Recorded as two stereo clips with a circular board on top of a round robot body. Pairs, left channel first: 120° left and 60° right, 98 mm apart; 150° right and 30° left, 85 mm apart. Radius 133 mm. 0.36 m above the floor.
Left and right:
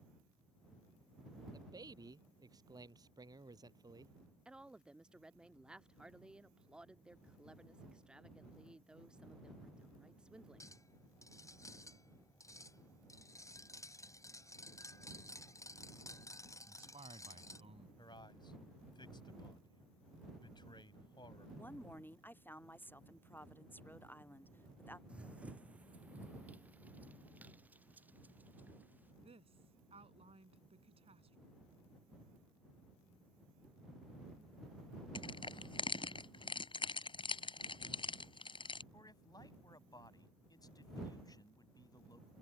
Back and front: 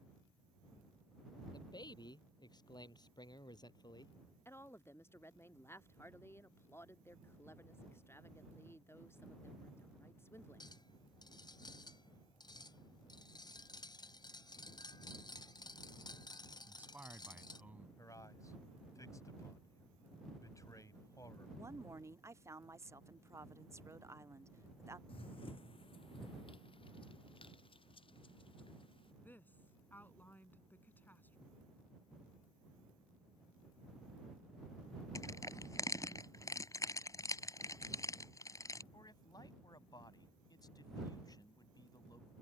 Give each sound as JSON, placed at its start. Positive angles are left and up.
{"t": 1.5, "sound": "a man speaking", "azimuth_deg": -110}
{"t": 4.5, "sound": "a woman speaking", "azimuth_deg": -135}
{"t": 10.6, "sound": "a clink", "azimuth_deg": 175}
{"t": 16.7, "sound": "a man speaking", "azimuth_deg": -40}
{"t": 18.0, "sound": "a man speaking", "azimuth_deg": 160}
{"t": 21.6, "sound": "a woman speaking", "azimuth_deg": 60}
{"t": 25.1, "sound": "running footsteps", "azimuth_deg": -140}
{"t": 29.2, "sound": "a woman speaking", "azimuth_deg": -80}
{"t": 35.1, "sound": "crushing", "azimuth_deg": 155}
{"t": 38.9, "sound": "a man speaking", "azimuth_deg": 170}